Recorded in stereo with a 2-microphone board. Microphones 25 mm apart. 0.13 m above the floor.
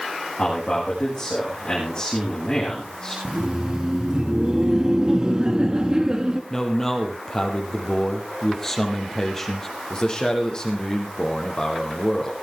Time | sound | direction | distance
0.4 | a man speaking | 30° left (ahead or behind) | 9 m
3.2 | laughter | 25° right (ahead or behind) | 1.8 m
6.5 | a man speaking | 15° left (ahead or behind) | 4 m
9.9 | a man speaking | 30° left (ahead or behind) | 4.5 m